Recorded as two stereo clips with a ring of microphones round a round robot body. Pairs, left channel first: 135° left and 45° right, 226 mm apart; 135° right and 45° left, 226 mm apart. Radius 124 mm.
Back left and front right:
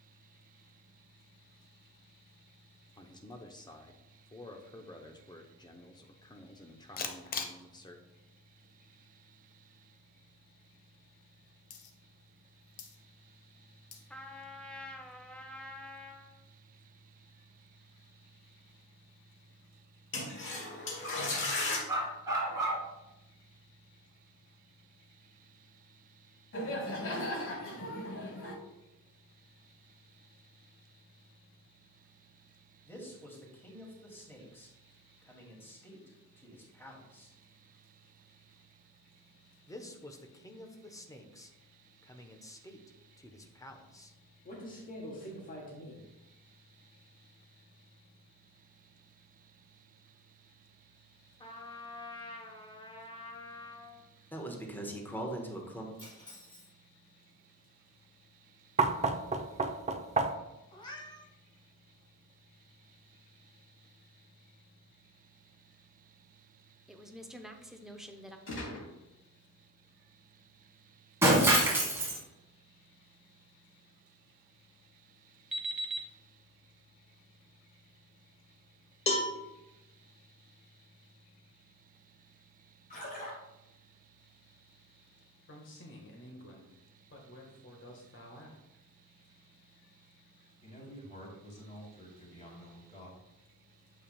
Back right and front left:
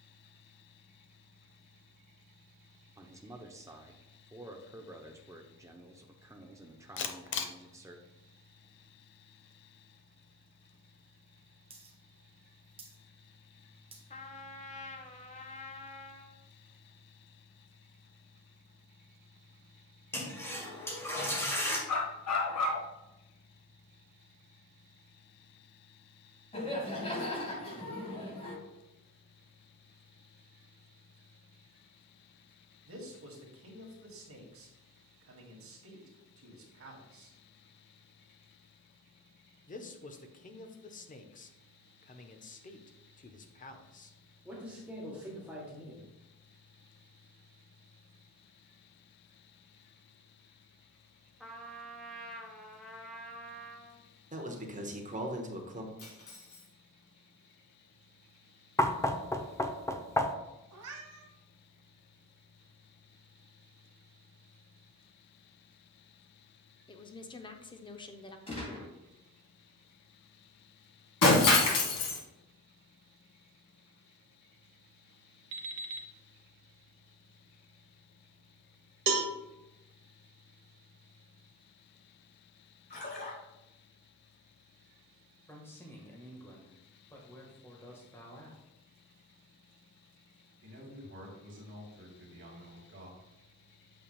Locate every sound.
3.0 s a man speaking: 100° left, 0.8 m
7.0 s a camera shutter: 175° right, 0.8 m
11.7 s a dropped coin: 110° left, 1.2 m
14.1 s a trumpet: 145° right, 1.0 m
20.1 s a toilet flushing: 150° left, 2 m
21.9 s a dog barking: 120° right, 1.8 m
26.5 s laughter: 160° left, 3 m
32.9 s a man speaking: 55° left, 2 m
39.7 s a man speaking: 160° right, 0.9 m
44.5 s a man speaking: 125° left, 1.6 m
51.4 s a trumpet: 140° left, 1.4 m
54.3 s a man speaking: 60° left, 1.2 m
56.0 s cutlery clinking: 155° right, 3.5 m
58.8 s knocking: 70° right, 0.7 m
60.7 s a cat meowing: 65° left, 1.1 m
66.9 s a woman speaking: 130° right, 0.8 m
68.5 s a gunshot: 160° left, 2.5 m
71.2 s breaking glass: 125° right, 1.8 m
75.5 s an alarm clock: 45° left, 1.1 m
79.1 s a cowbell: 75° left, 1.0 m
82.9 s a splash: 175° right, 4 m
85.5 s a man speaking: 145° left, 1.5 m
90.6 s a man speaking: 80° left, 3 m